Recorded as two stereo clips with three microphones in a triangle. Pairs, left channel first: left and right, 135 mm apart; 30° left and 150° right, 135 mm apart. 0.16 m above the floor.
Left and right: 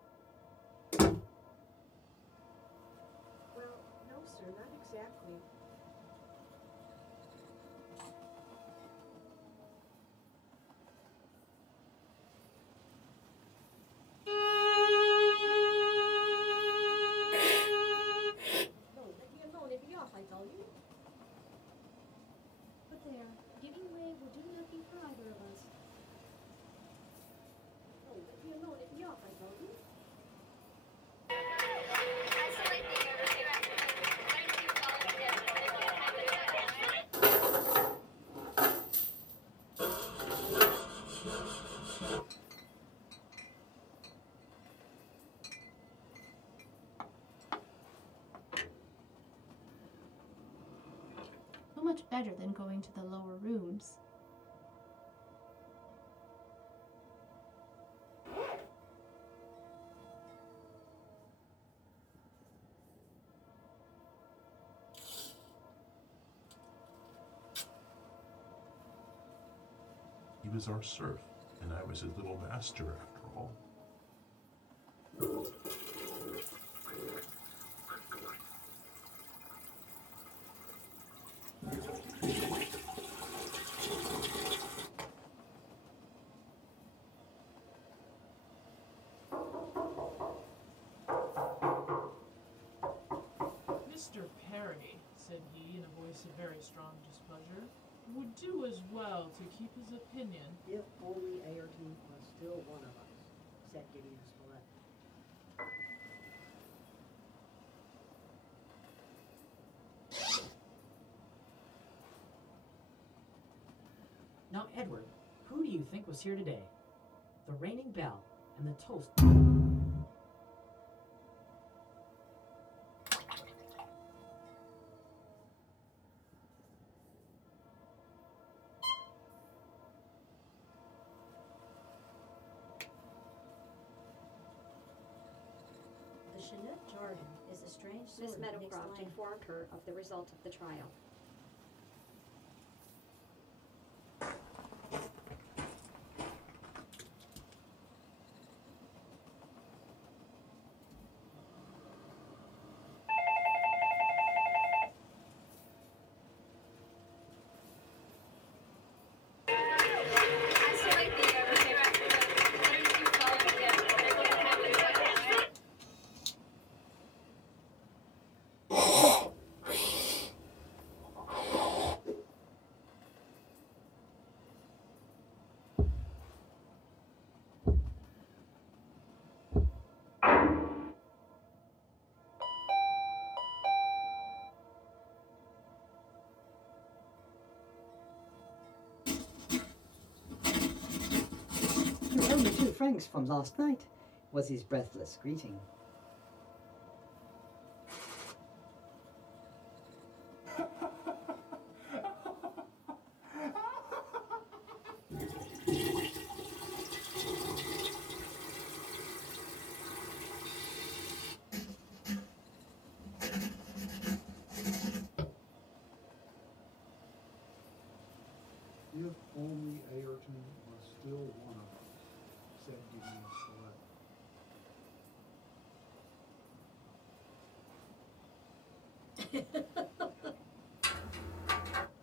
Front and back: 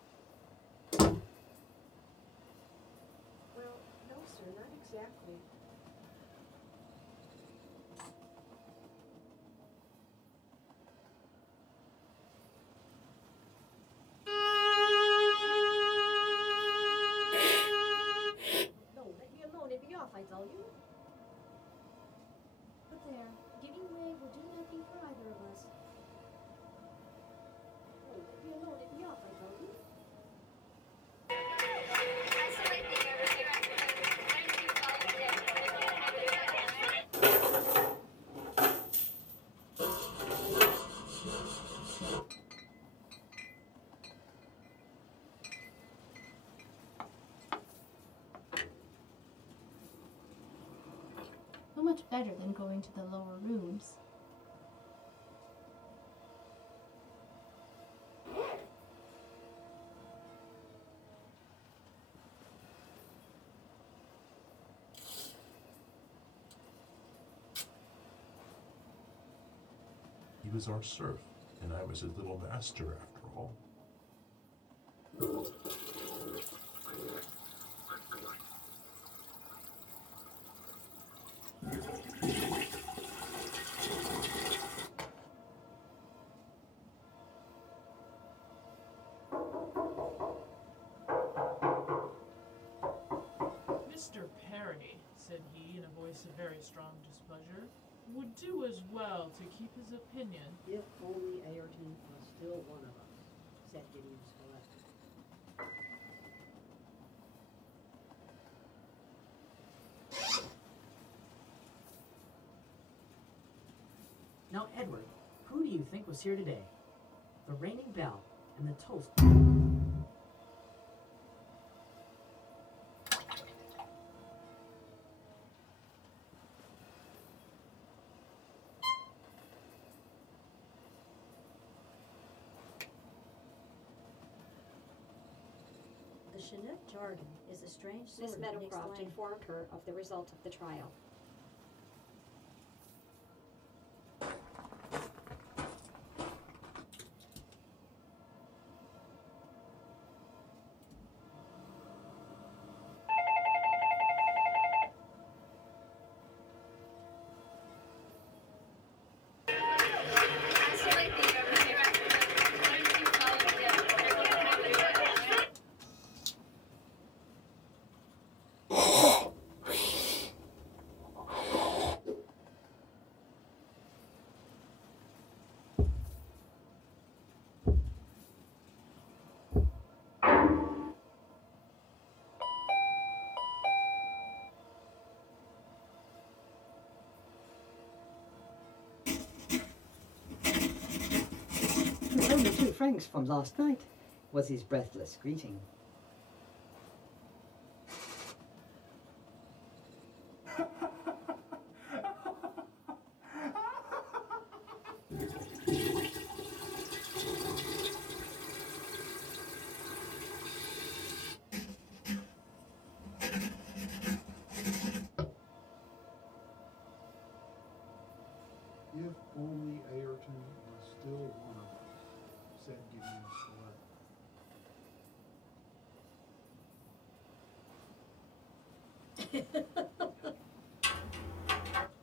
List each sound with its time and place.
0.9 s a door slam: 20° left, 0.8 m
3.5 s a woman speaking: 50° left, 1.9 m
8.0 s cutlery clinking: 120° left, 1.0 m
14.3 s a violin: 115° left, 0.7 m
17.3 s a hiss: 35° left, 1.5 m
18.7 s a woman speaking: 115° left, 1.5 m
22.9 s a woman speaking: 70° left, 2 m
27.8 s a woman speaking: 55° left, 2 m
31.3 s a clap: 40° left, 1.1 m
37.1 s a rattle: 140° right, 0.7 m
39.8 s dishes clattering: 10° left, 1.5 m
42.3 s a clink: 95° left, 0.7 m
48.5 s a clunk: 65° left, 0.5 m
51.8 s a woman speaking: straight ahead, 1.3 m
58.2 s a zipper: 35° left, 1.7 m
64.9 s tape being pulled: 70° left, 2 m
70.4 s a man speaking: 165° right, 1.2 m
75.1 s a toilet flushing: 30° left, 0.8 m
81.6 s a toilet flushing: 30° right, 0.7 m
85.0 s a crack: 35° right, 1.0 m
89.3 s knocking: 140° right, 1.1 m
93.9 s a woman speaking: 150° left, 1.7 m
100.7 s a man speaking: 10° left, 1.8 m
105.6 s a piano: 155° left, 1.6 m
110.1 s a zipper: 150° left, 0.8 m
114.5 s a man speaking: 80° left, 1.5 m
119.2 s a thud: 55° left, 0.9 m
123.1 s a splash: 145° right, 1.7 m
128.8 s a violin: 55° left, 1.2 m
132.8 s a finger snap: 140° right, 1.0 m
136.3 s a woman speaking: 70° left, 2.0 m
138.2 s a woman speaking: 120° left, 1.7 m
144.2 s footsteps: 165° left, 0.6 m; by 146.8 s 70° left, 1.3 m
146.9 s a crack: 5° left, 1.9 m
150.8 s a microwave: 30° left, 1.4 m
153.1 s a doorbell: 125° right, 1.4 m
159.5 s a clap: 155° left, 1.4 m
165.6 s a camera shutter: 90° left, 0.8 m
168.7 s breathing: 65° left, 1.1 m
172.1 s a whoosh: 155° left, 0.8 m
175.8 s a thud: 135° right, 0.5 m
180.2 s a clunk: 170° left, 1.0 m
182.4 s a chime: 35° right, 0.6 m
189.1 s writing: 40° left, 0.8 m
192.1 s a man speaking: 140° left, 1.3 m
197.9 s a gunshot: 35° left, 0.8 m
200.5 s laughter: 95° left, 1.2 m
205.1 s a toilet flushing: 60° left, 2 m
211.5 s writing: 30° left, 0.9 m
215.2 s tapping: 90° left, 0.5 m
218.9 s a man speaking: 55° left, 1.4 m
222.9 s a squeak: 60° left, 1.4 m
229.2 s a giggle: 60° left, 1.8 m
230.8 s scissors: 25° left, 0.9 m